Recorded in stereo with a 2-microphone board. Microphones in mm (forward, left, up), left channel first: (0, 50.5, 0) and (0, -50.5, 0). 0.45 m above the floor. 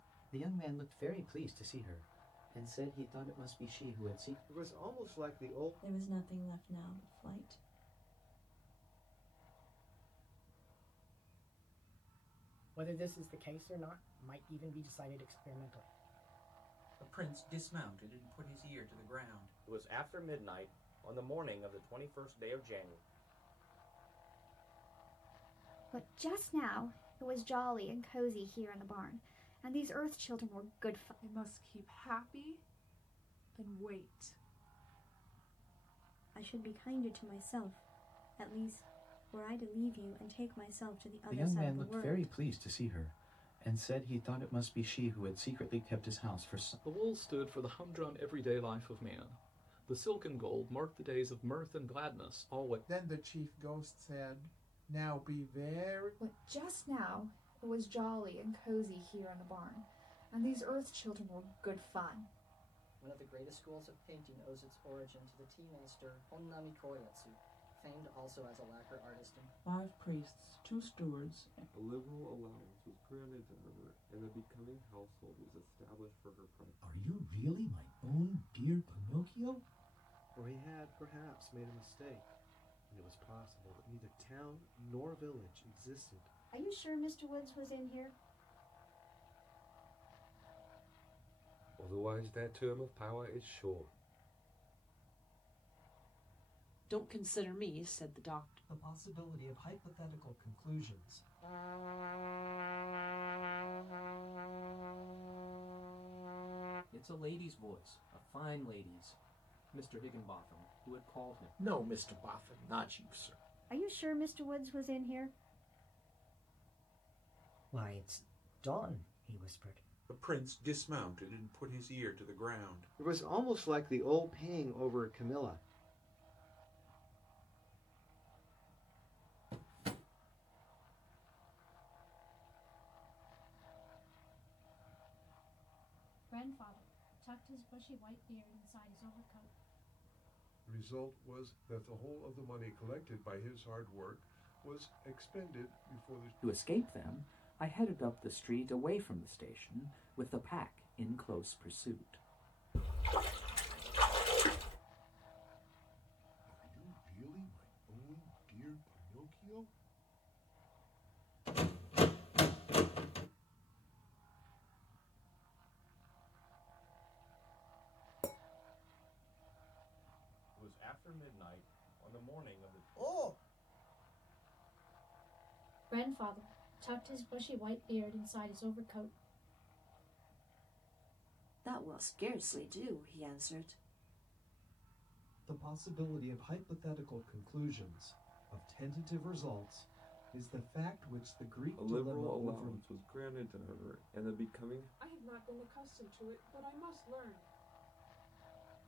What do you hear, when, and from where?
0.3 s a man speaking: 10° left (ahead or behind), 1.4 m; by 4.4 s 45° right (ahead or behind), 2 m
4.5 s a man speaking: 25° right (ahead or behind), 1.0 m
5.8 s a woman speaking: 55° left (ahead or behind), 2 m
12.8 s a man speaking: 15° right (ahead or behind), 0.9 m
17.0 s a man speaking: 20° right (ahead or behind), 2.0 m
19.7 s a man speaking: 35° right (ahead or behind), 1.0 m
25.9 s a woman speaking: 15° left (ahead or behind), 0.8 m
31.2 s a woman speaking: 10° left (ahead or behind), 1.0 m
36.4 s a woman speaking: 20° left (ahead or behind), 0.9 m
41.3 s a man speaking: 20° left (ahead or behind), 1.4 m
46.9 s a man speaking: 10° right (ahead or behind), 0.8 m
52.9 s a woman speaking: 35° right (ahead or behind), 1.6 m
56.2 s a woman speaking: 45° right (ahead or behind), 1.8 m
63.0 s a man speaking: 30° right (ahead or behind), 1.3 m
69.7 s a woman speaking: 70° left (ahead or behind), 2.0 m
71.7 s a man speaking: 25° right (ahead or behind), 1.5 m
76.8 s a man speaking: 50° right (ahead or behind), 2.5 m
80.4 s a man speaking: 10° right (ahead or behind), 0.8 m
86.5 s a woman speaking: 70° left (ahead or behind), 2 m
91.8 s a man speaking: 15° right (ahead or behind), 0.9 m
96.9 s a woman speaking: 10° left (ahead or behind), 0.8 m
98.7 s a man speaking: 65° left (ahead or behind), 2.5 m
101.4 s a trumpet: 80° left, 0.6 m
106.9 s a man speaking: 55° left (ahead or behind), 1.8 m
111.6 s a man speaking: 20° right (ahead or behind), 0.9 m
113.7 s a woman speaking: 20° right (ahead or behind), 0.7 m
117.7 s a man speaking: 10° right (ahead or behind), 1.0 m
120.1 s a man speaking: 25° right (ahead or behind), 1.2 m
123.0 s a man speaking: 10° right (ahead or behind), 0.8 m
129.5 s a drawer: 75° right (ahead or behind), 0.7 m
136.3 s a woman speaking: 60° left (ahead or behind), 2 m
140.7 s a man speaking: 15° left (ahead or behind), 1.4 m
146.4 s a man speaking: 20° left (ahead or behind), 0.8 m
152.8 s a splash: 75° left (ahead or behind), 2 m
156.5 s a man speaking: 5° right (ahead or behind), 1.3 m
161.5 s a rattle: 80° left, 0.6 m
168.2 s a clink: 35° left (ahead or behind), 0.6 m
170.6 s a man speaking: 60° left (ahead or behind), 2.5 m
173.0 s a man speaking: 60° left (ahead or behind), 2.5 m
175.9 s a woman speaking: 55° right (ahead or behind), 1.6 m
181.7 s a woman speaking: 20° right (ahead or behind), 1.1 m
185.5 s a man speaking: 45° right (ahead or behind), 2 m
191.8 s a man speaking: 20° right (ahead or behind), 1.1 m
195.0 s a woman speaking: 50° right (ahead or behind), 1.6 m